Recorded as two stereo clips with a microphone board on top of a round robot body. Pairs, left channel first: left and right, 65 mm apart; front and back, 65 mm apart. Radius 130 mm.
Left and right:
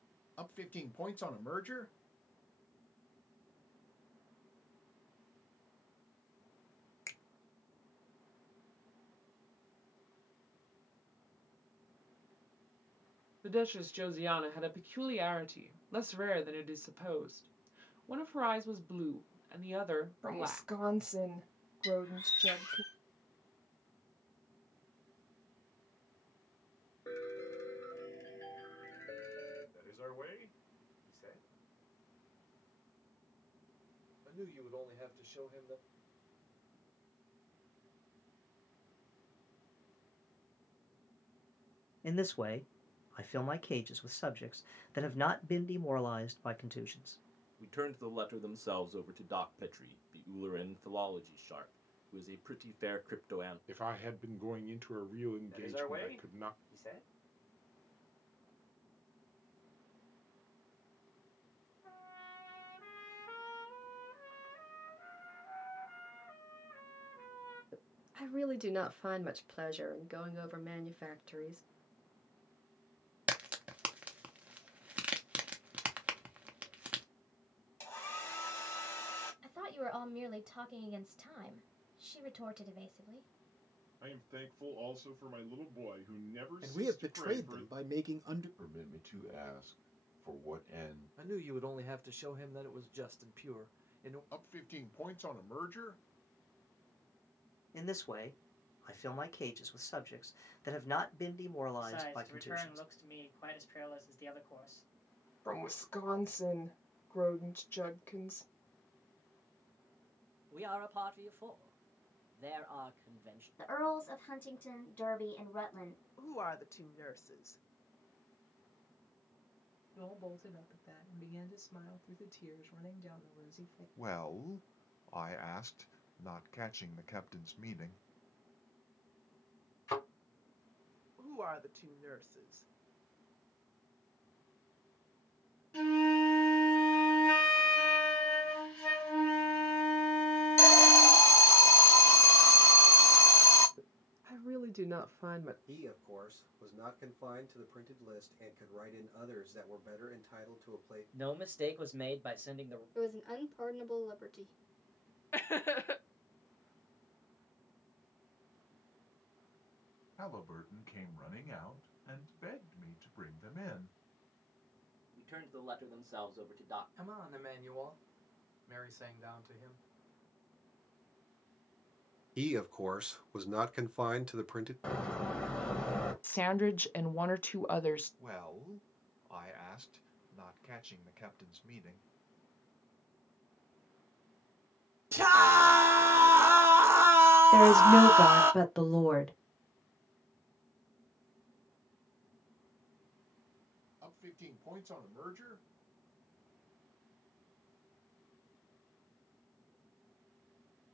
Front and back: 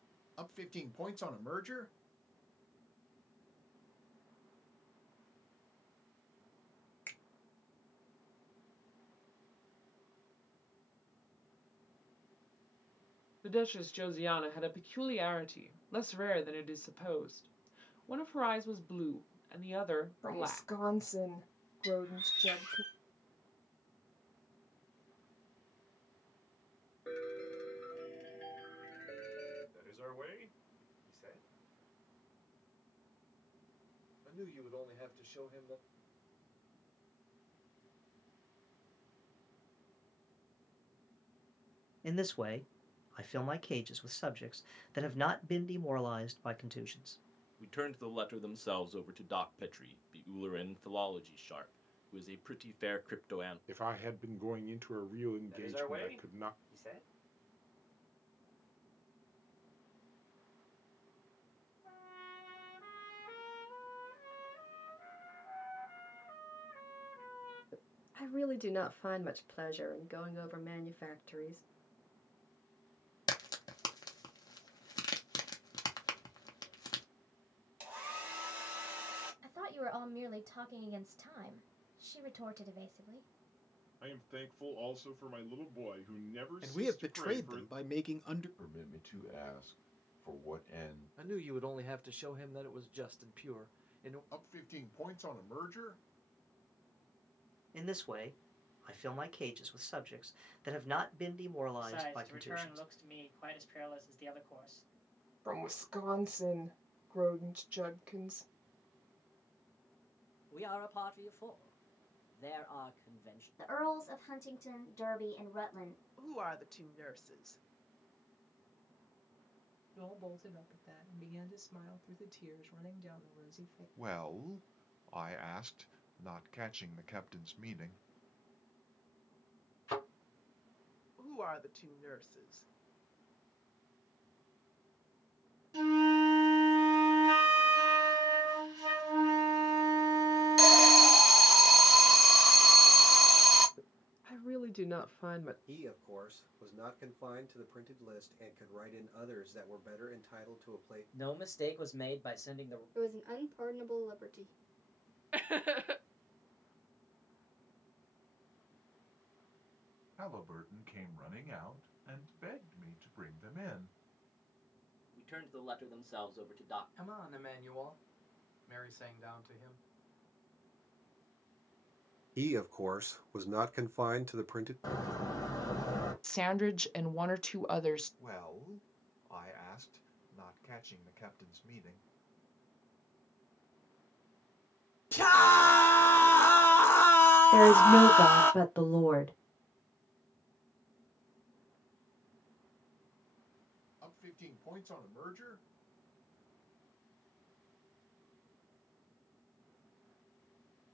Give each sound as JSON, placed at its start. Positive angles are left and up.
{"t": 0.4, "sound": "a man speaking", "azimuth_deg": 70, "distance_m": 0.8}
{"t": 7.1, "sound": "a finger snap", "azimuth_deg": 55, "distance_m": 0.6}
{"t": 13.4, "sound": "a woman speaking", "azimuth_deg": -50, "distance_m": 0.9}
{"t": 20.2, "sound": "a woman speaking", "azimuth_deg": -20, "distance_m": 1.2}
{"t": 21.8, "sound": "a bird", "azimuth_deg": 60, "distance_m": 1.3}
{"t": 27.1, "sound": "a piano", "azimuth_deg": 70, "distance_m": 1.4}
{"t": 29.7, "sound": "a man speaking", "azimuth_deg": 100, "distance_m": 1.5}
{"t": 34.2, "sound": "a man speaking", "azimuth_deg": -60, "distance_m": 1.4}
{"t": 42.0, "sound": "a man speaking", "azimuth_deg": 75, "distance_m": 0.5}
{"t": 47.6, "sound": "a man speaking", "azimuth_deg": -85, "distance_m": 0.8}
{"t": 53.7, "sound": "a man speaking", "azimuth_deg": -140, "distance_m": 0.6}
{"t": 55.5, "sound": "a man speaking", "azimuth_deg": 90, "distance_m": 1.3}
{"t": 61.8, "sound": "a trumpet", "azimuth_deg": 40, "distance_m": 0.5}
{"t": 67.7, "sound": "a woman speaking", "azimuth_deg": -30, "distance_m": 0.9}
{"t": 73.3, "sound": "a crack", "azimuth_deg": -20, "distance_m": 0.5}
{"t": 77.8, "sound": "a hair dryer", "azimuth_deg": 125, "distance_m": 1.4}
{"t": 79.4, "sound": "a woman speaking", "azimuth_deg": -160, "distance_m": 0.9}
{"t": 84.0, "sound": "a man speaking", "azimuth_deg": -100, "distance_m": 0.8}
{"t": 86.6, "sound": "a man speaking", "azimuth_deg": -80, "distance_m": 0.7}
{"t": 88.6, "sound": "a man speaking", "azimuth_deg": -50, "distance_m": 1.5}
{"t": 91.2, "sound": "a man speaking", "azimuth_deg": -120, "distance_m": 0.9}
{"t": 94.3, "sound": "a man speaking", "azimuth_deg": 40, "distance_m": 0.8}
{"t": 97.7, "sound": "a man speaking", "azimuth_deg": 110, "distance_m": 0.9}
{"t": 101.8, "sound": "a man speaking", "azimuth_deg": 70, "distance_m": 1.5}
{"t": 105.5, "sound": "a woman speaking", "azimuth_deg": 120, "distance_m": 1.3}
{"t": 110.5, "sound": "a man speaking", "azimuth_deg": -40, "distance_m": 0.7}
{"t": 113.6, "sound": "a woman speaking", "azimuth_deg": 40, "distance_m": 1.4}
{"t": 116.2, "sound": "a woman speaking", "azimuth_deg": 80, "distance_m": 0.6}
{"t": 120.0, "sound": "a woman speaking", "azimuth_deg": 95, "distance_m": 1.1}
{"t": 124.0, "sound": "a man speaking", "azimuth_deg": 105, "distance_m": 0.5}
{"t": 129.9, "sound": "a thud", "azimuth_deg": 55, "distance_m": 1.3}
{"t": 131.2, "sound": "a woman speaking", "azimuth_deg": -60, "distance_m": 0.6}
{"t": 135.7, "sound": "a flute", "azimuth_deg": 155, "distance_m": 0.8}
{"t": 140.6, "sound": "an alarm", "azimuth_deg": 95, "distance_m": 0.9}
{"t": 143.8, "sound": "a woman speaking", "azimuth_deg": -65, "distance_m": 0.5}
{"t": 145.7, "sound": "a man speaking", "azimuth_deg": -120, "distance_m": 0.8}
{"t": 151.1, "sound": "a man speaking", "azimuth_deg": -30, "distance_m": 1.1}
{"t": 152.9, "sound": "a woman speaking", "azimuth_deg": 175, "distance_m": 1.0}
{"t": 155.3, "sound": "laughter", "azimuth_deg": 125, "distance_m": 0.5}
{"t": 160.2, "sound": "a man speaking", "azimuth_deg": 120, "distance_m": 1.4}
{"t": 165.2, "sound": "a man speaking", "azimuth_deg": -75, "distance_m": 1.1}
{"t": 167.0, "sound": "a man speaking", "azimuth_deg": -60, "distance_m": 1.5}
{"t": 172.4, "sound": "a man speaking", "azimuth_deg": -160, "distance_m": 0.6}
{"t": 174.8, "sound": "a door slam", "azimuth_deg": 15, "distance_m": 1.0}
{"t": 176.2, "sound": "a woman speaking", "azimuth_deg": 65, "distance_m": 0.5}
{"t": 178.2, "sound": "a man speaking", "azimuth_deg": -20, "distance_m": 1.1}
{"t": 185.1, "sound": "a scream", "azimuth_deg": -45, "distance_m": 0.8}
{"t": 187.5, "sound": "a woman speaking", "azimuth_deg": 20, "distance_m": 0.9}
{"t": 194.0, "sound": "a man speaking", "azimuth_deg": -55, "distance_m": 1.6}